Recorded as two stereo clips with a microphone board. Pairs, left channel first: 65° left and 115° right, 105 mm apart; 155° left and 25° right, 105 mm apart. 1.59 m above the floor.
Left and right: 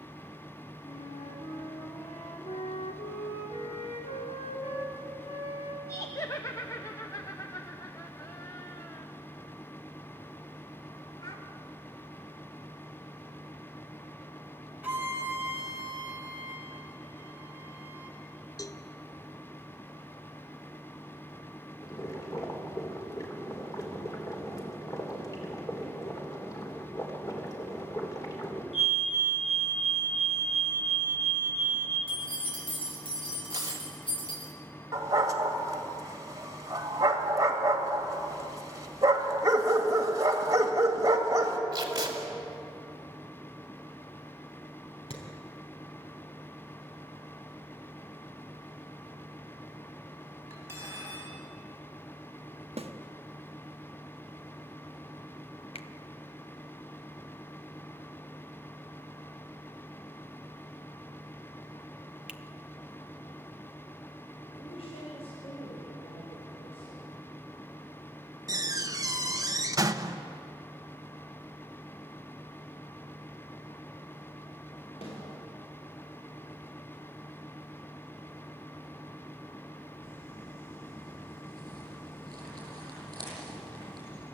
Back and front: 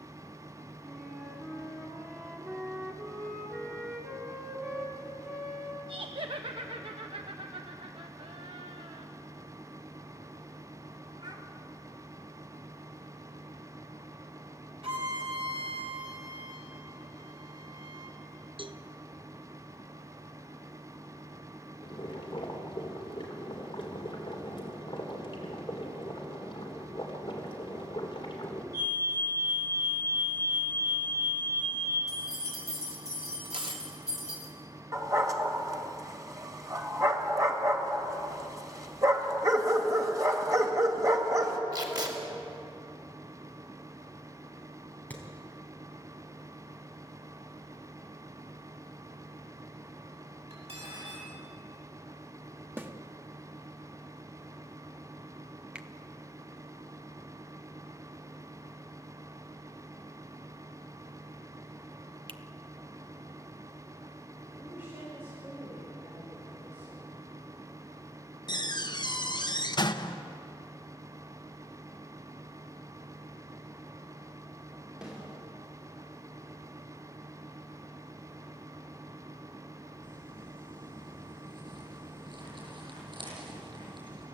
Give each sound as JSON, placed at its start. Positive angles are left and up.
{"t": 0.8, "sound": "a flute", "azimuth_deg": 60, "distance_m": 3.0}
{"t": 5.9, "sound": "laughter", "azimuth_deg": 10, "distance_m": 0.9}
{"t": 11.2, "sound": "a child speaking", "azimuth_deg": 20, "distance_m": 3.0}
{"t": 14.8, "sound": "a violin", "azimuth_deg": -40, "distance_m": 3.5}
{"t": 18.6, "sound": "a cowbell", "azimuth_deg": 10, "distance_m": 0.7}
{"t": 21.8, "sound": "boiling", "azimuth_deg": 125, "distance_m": 3.5}
{"t": 28.7, "sound": "a fire alarm", "azimuth_deg": 95, "distance_m": 7.5}
{"t": 32.1, "sound": "keys jangling", "azimuth_deg": 100, "distance_m": 9.0}
{"t": 33.5, "sound": "tearing paper", "azimuth_deg": -60, "distance_m": 2.0}
{"t": 34.9, "sound": "a dog barking", "azimuth_deg": -70, "distance_m": 2.0}
{"t": 41.7, "sound": "tape being pulled", "azimuth_deg": -65, "distance_m": 2.5}
{"t": 45.1, "sound": "hammering", "azimuth_deg": 85, "distance_m": 3.5}
{"t": 50.5, "sound": "cutlery clinking", "azimuth_deg": -50, "distance_m": 7.0}
{"t": 52.8, "sound": "a snare drum", "azimuth_deg": -95, "distance_m": 1.3}
{"t": 55.8, "sound": "a finger snap", "azimuth_deg": 55, "distance_m": 1.0}
{"t": 62.3, "sound": "a finger snap", "azimuth_deg": -35, "distance_m": 0.8}
{"t": 64.6, "sound": "a woman speaking", "azimuth_deg": 50, "distance_m": 5.5}
{"t": 68.5, "sound": "a door slam", "azimuth_deg": -165, "distance_m": 0.8}
{"t": 75.0, "sound": "a snare drum", "azimuth_deg": 60, "distance_m": 5.0}
{"t": 80.0, "sound": "crumpling", "azimuth_deg": -60, "distance_m": 8.0}